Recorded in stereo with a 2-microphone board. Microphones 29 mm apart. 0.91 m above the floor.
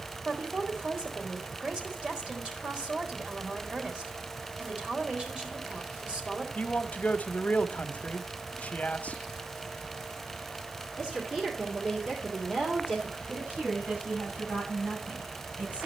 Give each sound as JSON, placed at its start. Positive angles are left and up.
{"t": 0.2, "sound": "a woman speaking", "side_deg": -35, "distance_m": 2.0}
{"t": 6.5, "sound": "a man speaking", "side_deg": 55, "distance_m": 0.7}
{"t": 11.0, "sound": "a woman speaking", "side_deg": -45, "distance_m": 2.5}
{"t": 13.3, "sound": "a woman speaking", "side_deg": -60, "distance_m": 6.0}